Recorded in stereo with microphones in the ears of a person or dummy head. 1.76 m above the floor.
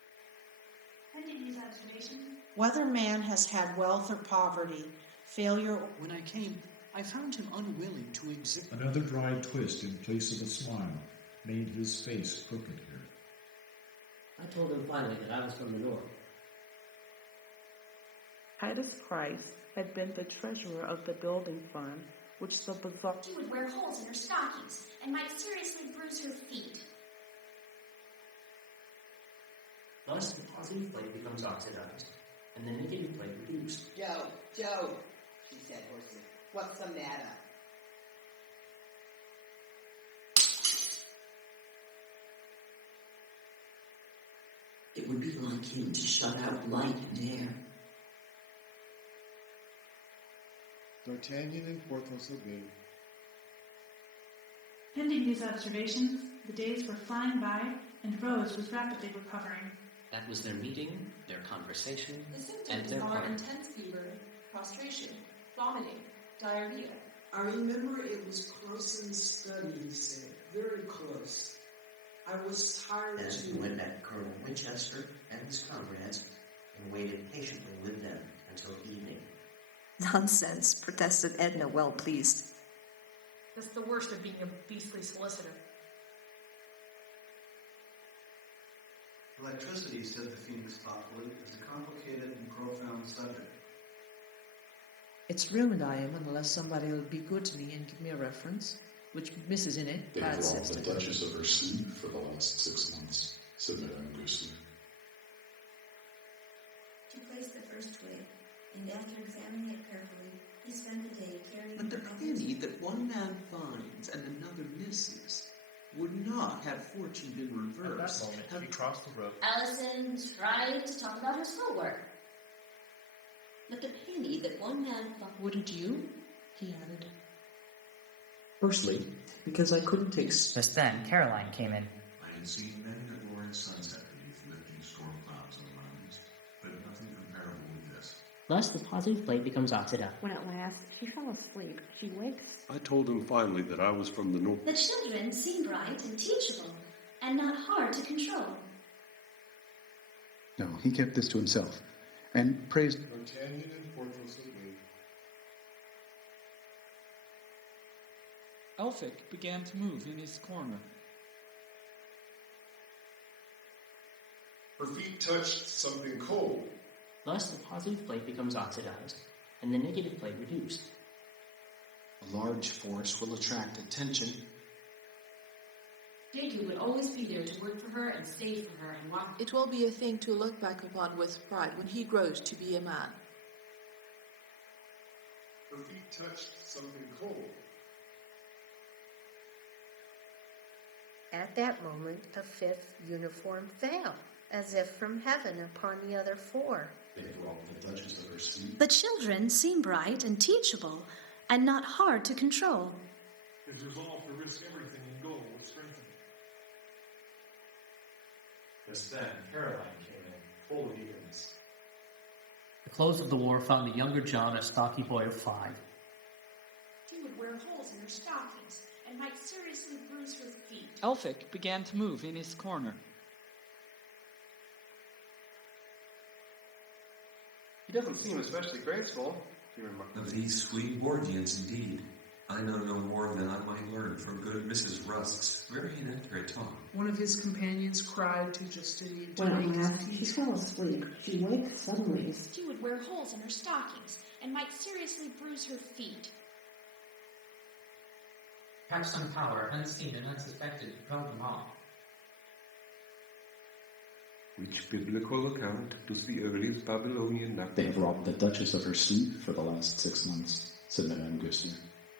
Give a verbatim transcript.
Whether man has had wealth or poverty, failure... When I came, I found him unwilling to exhibit... Another dry twist in place of a smile made his face crooked here. I told him finally that I was from the north. Titus Christ had been the treasurer of the building fund, which the bazaar... She would wear holes in her stockings and might seriously bruise her feet. Thus, the positive plate becomes oxidized, and the negative plate reduced. Joe, Joe, she said hoarsely, what's the matter? It would be like him to shut out light and air. D'Artagnan and Porthos obeyed. Pending these observations, the days were flying by, and Rose was rapidly recovering. That was their meeting, their conversation, the and their symptoms are intense fever, prostration, vomiting, diarrhea. I remember it was close in the study, he said. Very close. I was tired As too. we went back to Colonel Winchester and his comrades and waited patiently with them until evening. Nonsense, protested Edna, well pleased. That's the worst of being a beastly solicitor. Electricity, said the Phoenix thoughtfully, is a complicated and profound subject. It's rumored I am, unless somebody will be good to me and give me a reference, which Missus Innet, They've robbed the Duchess of her sleep for the last six months, said Madame Goosely. She placed the first twig, and after examining it carefully, he spent the day carrying... But the penny that one man finds and another misses would not have fortune been reversed. At that moment, have... we crossed the road. Allison tried to talk about her schoolwork. But the penny that one man finds... Wouldn't you? He added. Firstly, because I couldn't take... Just then, Caroline came in. I had seen many a glorious sunset beneath lifting storm clouds on the mountains, but nothing comparable with this. Thus, the positive plate becomes oxidized. When at last she fell asleep, she wakes. I told him finally that I was from the north. The children seemed bright and teachable, and not hard to control. No, he kept this to himself, and praised... D'Artagnan and Porthos obeyed. Elphick began to move in his corner. Her feet touched something cold. Thus, the positive plate becomes oxidized, and the negative plate reduced. A large force will attract attention. Jacob would always be there to work for her and stay for her and watch. It will be a thing to look back upon with pride when he grows to be a man. Her feet touched something cold. At that moment, a fifth uniform fell, as if from heaven upon the other four. They robbed the Duchess of her sleep. The children seemed bright and teachable, and not hard to control. His resolve to risk everything in goal was strengthened. Just then, Caroline came in, full of eagerness. The close of the war found the younger John a stocky boy of five. She would wear holes in her stockings and might seriously bruise her feet. Elphick began to move in his corner. He doesn't seem especially graceful, he remarked. Of these Swedenborgians, indeed. I know no more than I might learn from good Missus Rust's very inaccurate tongue. One of his companions cried to Justinian to make his teeth. She fell asleep. She waked suddenly. She would wear holes in her stockings and might seriously bruise her feet. Perhaps some power, unseen and unsuspected, held them off. Which biblical account does the earliest Babylonian... They have robbed the Duchess of her sleep for the last six months, said Madame Goosler.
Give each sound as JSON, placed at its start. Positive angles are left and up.
{"t": 1.1, "sound": "a woman speaking", "side_deg": -25, "distance_m": 5.0}
{"t": 2.6, "sound": "a woman speaking", "side_deg": -45, "distance_m": 1.0}
{"t": 6.0, "sound": "a man speaking", "side_deg": -55, "distance_m": 0.9}
{"t": 8.7, "sound": "a man speaking", "side_deg": 60, "distance_m": 1.4}
{"t": 14.4, "sound": "a man speaking", "side_deg": -80, "distance_m": 3.0}
{"t": 18.6, "sound": "a woman speaking", "side_deg": 5, "distance_m": 0.7}
{"t": 23.2, "sound": "a woman speaking", "side_deg": -70, "distance_m": 3.5}
{"t": 30.1, "sound": "a man speaking", "side_deg": -60, "distance_m": 4.0}
{"t": 34.0, "sound": "a man speaking", "side_deg": -25, "distance_m": 3.0}
{"t": 40.4, "sound": "breaking glass", "side_deg": -45, "distance_m": 4.5}
{"t": 45.0, "sound": "a woman speaking", "side_deg": -45, "distance_m": 6.0}
{"t": 51.0, "sound": "a man speaking", "side_deg": 50, "distance_m": 0.7}
{"t": 54.9, "sound": "a woman speaking", "side_deg": -5, "distance_m": 3.5}
{"t": 60.1, "sound": "a man speaking", "side_deg": -40, "distance_m": 1.7}
{"t": 62.3, "sound": "a woman speaking", "side_deg": -60, "distance_m": 3.5}
{"t": 67.3, "sound": "a woman speaking", "side_deg": -40, "distance_m": 5.0}
{"t": 73.2, "sound": "a man speaking", "side_deg": -65, "distance_m": 4.0}
{"t": 80.0, "sound": "a woman speaking", "side_deg": 75, "distance_m": 0.7}
{"t": 83.6, "sound": "a woman speaking", "side_deg": -75, "distance_m": 1.8}
{"t": 89.4, "sound": "a man speaking", "side_deg": -75, "distance_m": 5.5}
{"t": 95.3, "sound": "a woman speaking", "side_deg": 50, "distance_m": 0.7}
{"t": 100.1, "sound": "a man speaking", "side_deg": -40, "distance_m": 4.0}
{"t": 107.1, "sound": "a woman speaking", "side_deg": -65, "distance_m": 4.0}
{"t": 111.8, "sound": "a woman speaking", "side_deg": 60, "distance_m": 1.6}
{"t": 117.8, "sound": "a man speaking", "side_deg": 60, "distance_m": 1.3}
{"t": 119.4, "sound": "a woman speaking", "side_deg": -30, "distance_m": 5.0}
{"t": 123.7, "sound": "a woman speaking", "side_deg": -40, "distance_m": 2.5}
{"t": 125.4, "sound": "a woman speaking", "side_deg": -5, "distance_m": 2.5}
{"t": 128.6, "sound": "a man speaking", "side_deg": 75, "distance_m": 0.8}
{"t": 130.6, "sound": "a man speaking", "side_deg": -50, "distance_m": 0.6}
{"t": 132.2, "sound": "a man speaking", "side_deg": -75, "distance_m": 6.5}
{"t": 138.5, "sound": "a man speaking", "side_deg": 35, "distance_m": 0.6}
{"t": 140.2, "sound": "a woman speaking", "side_deg": 5, "distance_m": 0.9}
{"t": 142.7, "sound": "a man speaking", "side_deg": 55, "distance_m": 0.8}
{"t": 144.7, "sound": "a woman speaking", "side_deg": -40, "distance_m": 3.5}
{"t": 150.6, "sound": "a man speaking", "side_deg": 20, "distance_m": 0.5}
{"t": 153.1, "sound": "a man speaking", "side_deg": 35, "distance_m": 1.9}
{"t": 158.8, "sound": "a man speaking", "side_deg": -35, "distance_m": 0.6}
{"t": 164.8, "sound": "a man speaking", "side_deg": -65, "distance_m": 3.0}
{"t": 167.2, "sound": "a man speaking", "side_deg": 0, "distance_m": 2.0}
{"t": 172.2, "sound": "a man speaking", "side_deg": -10, "distance_m": 1.6}
{"t": 176.3, "sound": "a woman speaking", "side_deg": -75, "distance_m": 5.0}
{"t": 179.4, "sound": "a woman speaking", "side_deg": -85, "distance_m": 0.7}
{"t": 185.7, "sound": "a man speaking", "side_deg": -50, "distance_m": 6.5}
{"t": 191.3, "sound": "a woman speaking", "side_deg": -45, "distance_m": 0.5}
{"t": 197.2, "sound": "a man speaking", "side_deg": -50, "distance_m": 6.5}
{"t": 198.8, "sound": "a woman speaking", "side_deg": -80, "distance_m": 0.5}
{"t": 203.7, "sound": "a man speaking", "side_deg": -15, "distance_m": 4.0}
{"t": 208.9, "sound": "a man speaking", "side_deg": -50, "distance_m": 6.0}
{"t": 212.9, "sound": "a man speaking", "side_deg": -55, "distance_m": 0.8}
{"t": 217.1, "sound": "a woman speaking", "side_deg": -50, "distance_m": 2.5}
{"t": 221.0, "sound": "a man speaking", "side_deg": -10, "distance_m": 0.5}
{"t": 227.9, "sound": "a man speaking", "side_deg": -10, "distance_m": 2.5}
{"t": 230.1, "sound": "a man speaking", "side_deg": -75, "distance_m": 3.0}
{"t": 236.9, "sound": "a woman speaking", "side_deg": 50, "distance_m": 1.9}
{"t": 239.4, "sound": "a woman speaking", "side_deg": 15, "distance_m": 2.5}
{"t": 242.5, "sound": "a woman speaking", "side_deg": -35, "distance_m": 1.6}
{"t": 248.9, "sound": "a man speaking", "side_deg": -65, "distance_m": 6.5}
{"t": 254.6, "sound": "a man speaking", "side_deg": 10, "distance_m": 1.3}
{"t": 257.8, "sound": "a man speaking", "side_deg": 35, "distance_m": 0.9}